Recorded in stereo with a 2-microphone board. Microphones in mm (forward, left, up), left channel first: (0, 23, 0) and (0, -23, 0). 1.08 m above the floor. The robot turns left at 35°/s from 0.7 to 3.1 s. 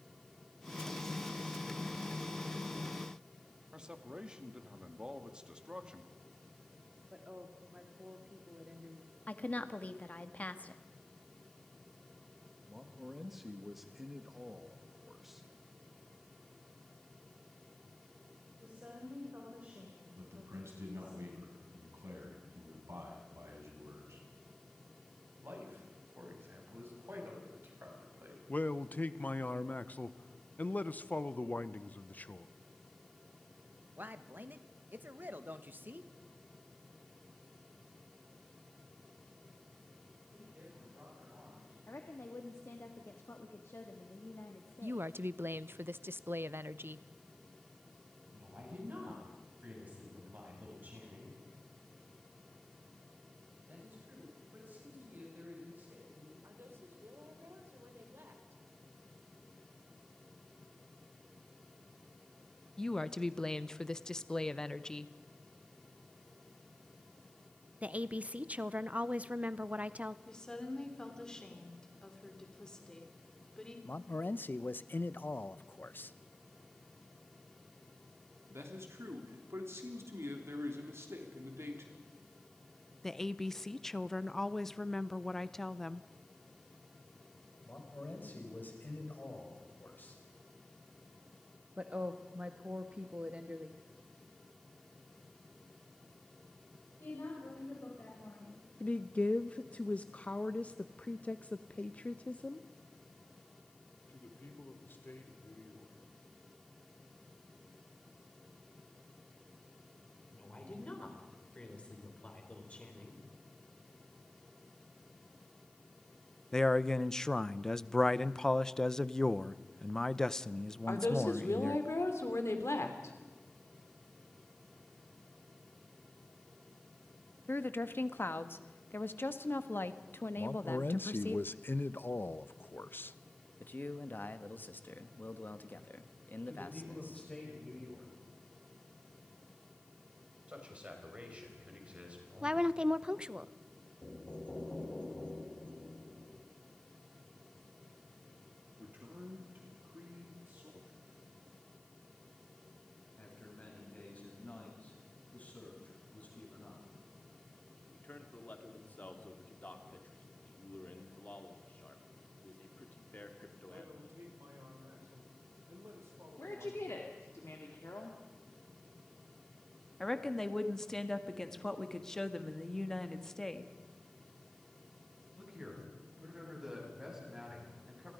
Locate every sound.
3.7 s a man speaking: 15° right (ahead or behind), 2 m
7.1 s a woman speaking: 25° right (ahead or behind), 2 m
9.3 s a woman speaking: 35° left (ahead or behind), 1.4 m
12.7 s a man speaking: 5° right (ahead or behind), 1.6 m
18.6 s a woman speaking: 40° right (ahead or behind), 4 m
20.2 s a man speaking: 80° right, 7 m
25.4 s a man speaking: 55° right (ahead or behind), 6 m
28.5 s a man speaking: 35° left (ahead or behind), 0.9 m
34.0 s a man speaking: 45° right (ahead or behind), 1.4 m
40.3 s a man speaking: 45° right (ahead or behind), 7.5 m
41.9 s a woman speaking: 65° left (ahead or behind), 1.7 m
44.8 s a woman speaking: 55° right (ahead or behind), 0.7 m
48.3 s a woman speaking: 45° right (ahead or behind), 5.5 m
53.6 s a man speaking: 45° right (ahead or behind), 5 m
56.4 s a woman speaking: 60° right (ahead or behind), 4.5 m
62.8 s a woman speaking: 15° left (ahead or behind), 0.9 m
67.8 s a woman speaking: 30° right (ahead or behind), 0.6 m
70.3 s a woman speaking: 15° left (ahead or behind), 3.5 m
73.8 s a man speaking: 45° left (ahead or behind), 0.8 m
78.5 s a man speaking: 75° right (ahead or behind), 3 m
83.0 s a woman speaking: 10° left (ahead or behind), 0.6 m
87.6 s a man speaking: 40° left (ahead or behind), 5.5 m
91.8 s a woman speaking: 35° right (ahead or behind), 1.1 m
97.0 s a woman speaking: 70° left (ahead or behind), 6 m
98.8 s a woman speaking: 30° left (ahead or behind), 0.8 m
104.1 s a man speaking: 50° left (ahead or behind), 3.5 m
110.3 s a woman speaking: 25° left (ahead or behind), 5 m
116.5 s a man speaking: 15° left (ahead or behind), 0.6 m
120.9 s a woman speaking: 80° left, 3 m
127.5 s a woman speaking: 55° left (ahead or behind), 1.3 m
130.4 s a man speaking: 50° left (ahead or behind), 0.7 m
133.6 s a man speaking: 45° left (ahead or behind), 1.4 m
136.5 s a man speaking: 25° left (ahead or behind), 7 m
140.5 s a man speaking: 30° right (ahead or behind), 5.5 m
142.4 s a woman speaking: 20° right (ahead or behind), 0.7 m
144.0 s knocking: 35° left (ahead or behind), 4.5 m
148.8 s a man speaking: 50° right (ahead or behind), 2.5 m
153.2 s a man speaking: 40° left (ahead or behind), 8.5 m
157.9 s a man speaking: 40° left (ahead or behind), 3 m
163.7 s a man speaking: 70° right (ahead or behind), 5.5 m
166.4 s a woman speaking: 70° left (ahead or behind), 2.5 m
170.0 s a woman speaking: 10° left (ahead or behind), 1.5 m
175.4 s a man speaking: 10° right (ahead or behind), 8.5 m